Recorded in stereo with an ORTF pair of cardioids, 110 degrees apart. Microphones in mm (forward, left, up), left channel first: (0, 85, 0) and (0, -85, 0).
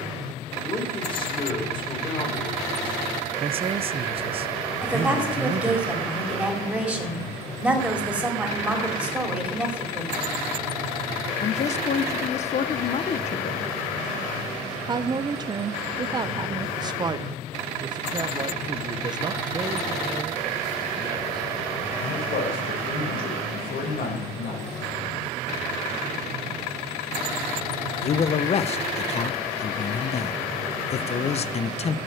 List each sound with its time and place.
0.6 s a man speaking: 30° left, 4.5 m
3.4 s a man speaking: 35° right, 0.8 m
4.8 s a woman speaking: 5° right, 4.5 m
11.4 s a woman speaking: 45° left, 1.0 m
14.9 s a woman speaking: 25° right, 0.8 m
16.8 s a man speaking: 25° right, 0.9 m
22.0 s a man speaking: 65° left, 5.5 m
28.0 s a man speaking: 40° left, 0.9 m